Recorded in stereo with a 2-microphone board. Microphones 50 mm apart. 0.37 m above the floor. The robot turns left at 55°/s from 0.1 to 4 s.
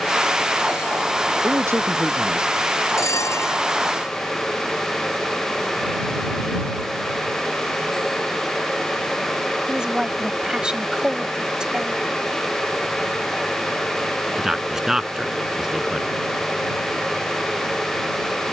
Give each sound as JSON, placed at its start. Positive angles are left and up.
{"t": 1.4, "sound": "a man speaking", "azimuth_deg": -110}
{"t": 3.0, "sound": "a bell", "azimuth_deg": 95}
{"t": 9.7, "sound": "a woman speaking", "side_deg": -15}
{"t": 14.4, "sound": "a man speaking", "side_deg": -10}